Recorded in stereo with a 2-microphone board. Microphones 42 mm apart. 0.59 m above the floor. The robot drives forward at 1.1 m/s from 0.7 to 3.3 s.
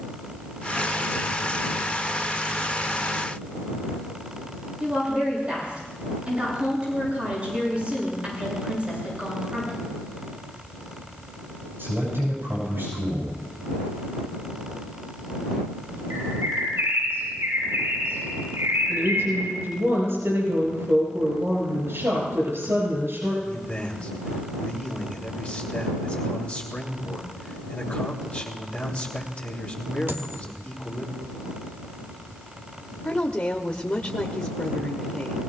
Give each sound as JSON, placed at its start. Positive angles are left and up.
{"t": 4.8, "sound": "a woman speaking", "side_deg": -25, "distance_m": 9.5}
{"t": 11.8, "sound": "a man speaking", "side_deg": -60, "distance_m": 6.0}
{"t": 16.1, "sound": "a bird", "side_deg": -75, "distance_m": 6.0}
{"t": 18.9, "sound": "a woman speaking", "side_deg": -75, "distance_m": 5.5}
{"t": 23.4, "sound": "a man speaking", "side_deg": 30, "distance_m": 3.0}
{"t": 30.1, "sound": "a dropped coin", "side_deg": -60, "distance_m": 0.9}
{"t": 33.0, "sound": "a woman speaking", "side_deg": 40, "distance_m": 0.8}